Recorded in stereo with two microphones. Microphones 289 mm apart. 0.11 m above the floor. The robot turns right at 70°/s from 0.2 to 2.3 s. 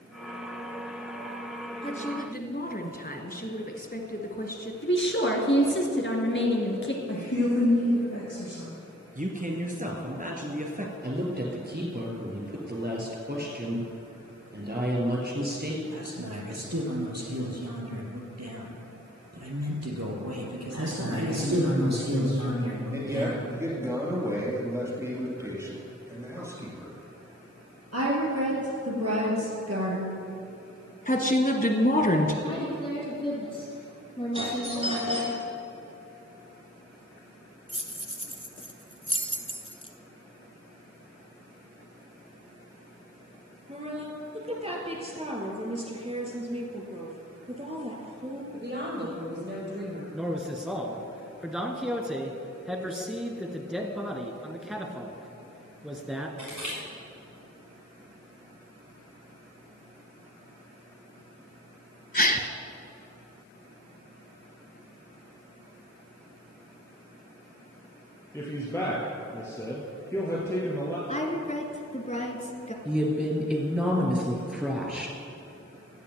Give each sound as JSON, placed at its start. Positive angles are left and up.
{"t": 1.8, "sound": "a woman speaking", "azimuth_deg": 40, "distance_m": 1.2}
{"t": 4.8, "sound": "a woman speaking", "side_deg": 40, "distance_m": 1.8}
{"t": 7.1, "sound": "a woman speaking", "side_deg": 55, "distance_m": 5.0}
{"t": 9.2, "sound": "a man speaking", "side_deg": -30, "distance_m": 1.8}
{"t": 11.0, "sound": "a woman speaking", "side_deg": -35, "distance_m": 2.5}
{"t": 15.8, "sound": "a man speaking", "side_deg": -60, "distance_m": 2.5}
{"t": 20.7, "sound": "a man speaking", "side_deg": -65, "distance_m": 4.5}
{"t": 22.9, "sound": "a man speaking", "side_deg": -10, "distance_m": 3.0}
{"t": 27.9, "sound": "a woman speaking", "side_deg": -60, "distance_m": 3.0}
{"t": 31.1, "sound": "a woman speaking", "side_deg": 30, "distance_m": 1.3}
{"t": 32.4, "sound": "a woman speaking", "side_deg": 20, "distance_m": 2.5}
{"t": 34.4, "sound": "a doorbell", "side_deg": -20, "distance_m": 2.0}
{"t": 37.7, "sound": "keys jangling", "side_deg": 20, "distance_m": 0.7}
{"t": 43.7, "sound": "a woman speaking", "side_deg": -20, "distance_m": 1.8}
{"t": 48.5, "sound": "a woman speaking", "side_deg": -35, "distance_m": 4.0}
{"t": 50.1, "sound": "a man speaking", "side_deg": -5, "distance_m": 1.3}
{"t": 56.4, "sound": "crushing", "side_deg": -85, "distance_m": 4.0}
{"t": 62.1, "sound": "a gasp", "side_deg": 30, "distance_m": 0.7}
{"t": 68.3, "sound": "a man speaking", "side_deg": 10, "distance_m": 1.9}
{"t": 71.1, "sound": "a woman speaking", "side_deg": 25, "distance_m": 1.2}
{"t": 72.8, "sound": "a woman speaking", "side_deg": -5, "distance_m": 2.0}